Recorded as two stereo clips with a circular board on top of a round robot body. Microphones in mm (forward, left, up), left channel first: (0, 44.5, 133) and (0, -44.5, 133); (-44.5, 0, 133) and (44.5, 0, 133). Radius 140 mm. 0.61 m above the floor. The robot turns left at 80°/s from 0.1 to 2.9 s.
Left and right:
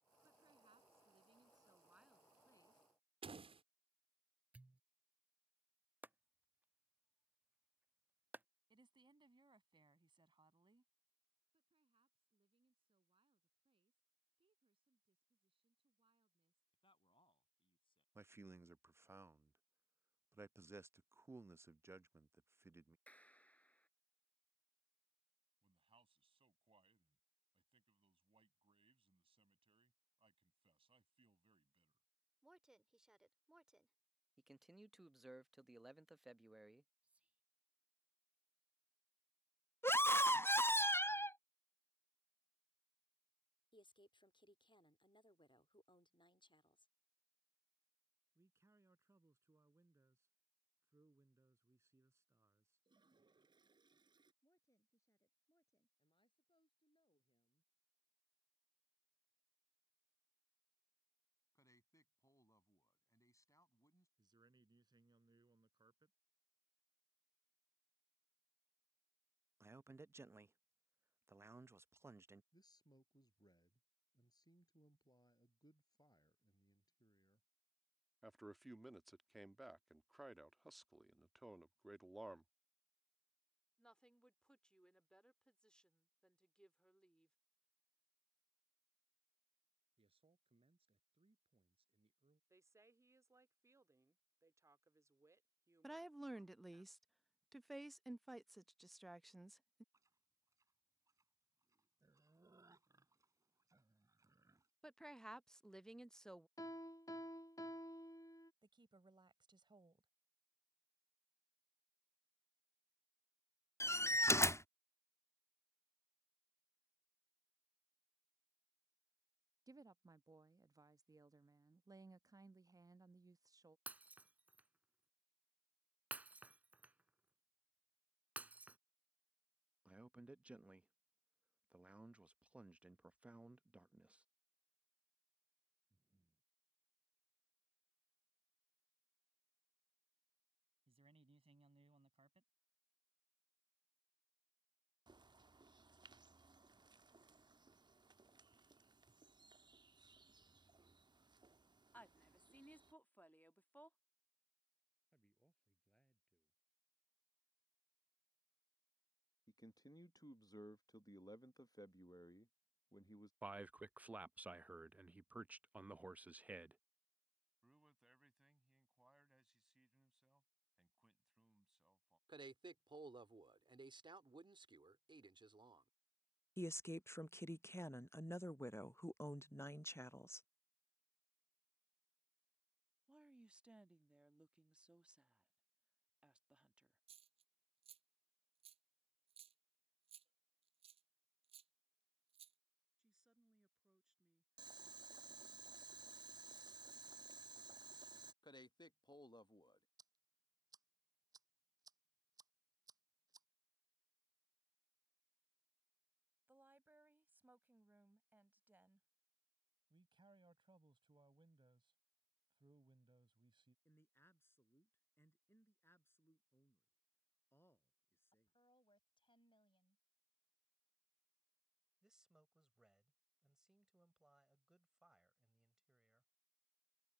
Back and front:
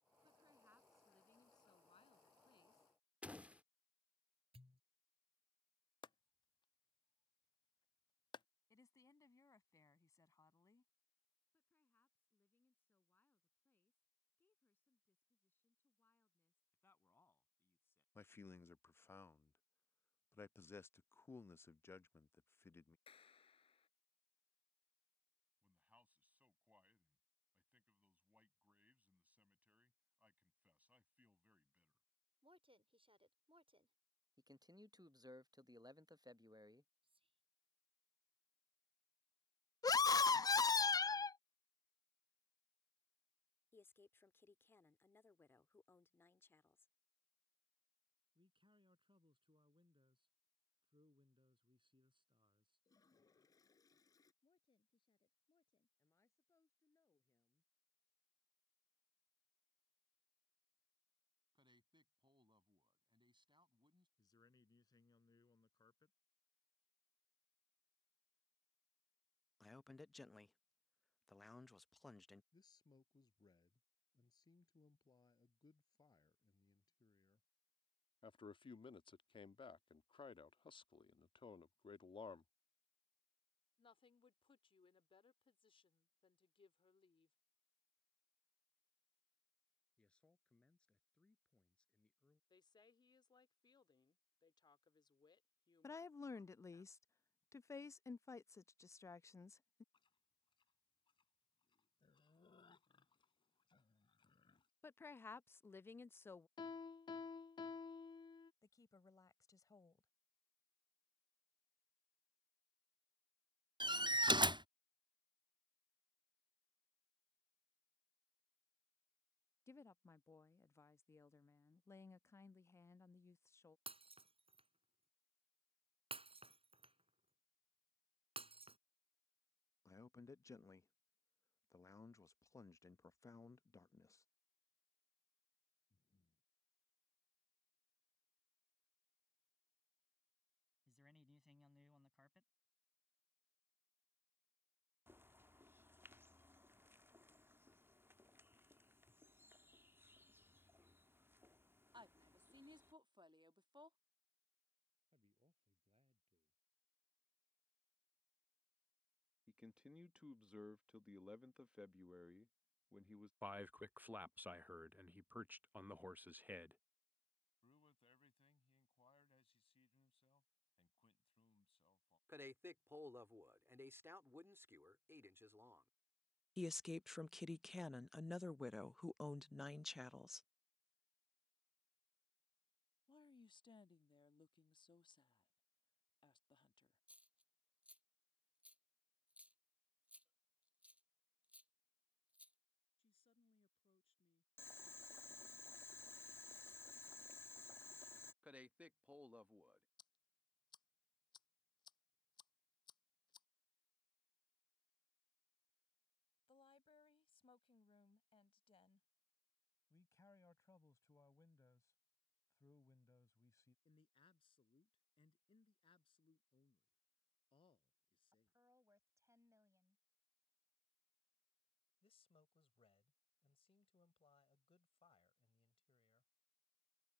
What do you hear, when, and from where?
0.2 s a woman speaking: 30° right; by 2.9 s 120° left
3.2 s a door slam: 75° right
4.5 s a pop: 15° right
6.0 s chopping: 160° right
8.7 s a woman speaking: 125° right
11.5 s a woman speaking: 110° right
16.7 s a man speaking: 115° left
18.1 s a man speaking: 135° right
23.1 s a clap: 165° left
25.6 s a man speaking: 75° right
32.4 s a woman speaking: 5° right
34.4 s a man speaking: 5° right
37.0 s whispering: 15° right
39.8 s a scream: 150° left
43.7 s a woman speaking: 115° left
48.4 s a man speaking: 30° right
52.9 s a toilet flushing: 130° right
54.4 s a woman speaking: 145° left
56.0 s a woman speaking: 120° left
61.5 s a man speaking: 35° left
64.2 s a man speaking: 130° right
69.6 s a man speaking: 90° right
72.5 s a man speaking: 135° left
78.2 s a man speaking: straight behind
83.8 s a woman speaking: 170° left
90.0 s a man speaking: 100° right
92.5 s a woman speaking: 145° right
95.8 s a woman speaking: 175° left
99.9 s chewing: 145° right
104.8 s a woman speaking: 165° left
106.6 s a piano: 145° left
108.6 s a woman speaking: 125° right
113.8 s a door slam: 30° left
119.7 s a woman speaking: 125° right
123.9 s breaking glass: 15° right
129.8 s a man speaking: 160° right
135.9 s breathing: 145° right
140.9 s a man speaking: 85° right
145.1 s a bird: 60° right
151.9 s a woman speaking: 20° left
155.1 s a man speaking: 10° left
159.5 s a man speaking: 75° left
163.4 s a man speaking: 40° right
167.6 s a man speaking: 175° right
172.3 s a man speaking: 60° right
176.6 s a woman speaking: 80° left
183.1 s a woman speaking: 165° right
187.1 s a dropped coin: 75° right
193.0 s a woman speaking: 175° right
194.6 s boiling: 115° right
198.4 s a man speaking: 75° left
200.0 s ticking: 140° right
206.5 s a woman speaking: 160° right
209.9 s a man speaking: 120° right
213.8 s a man speaking: 155° left
218.3 s a woman speaking: 60° left
222.0 s a man speaking: 175° right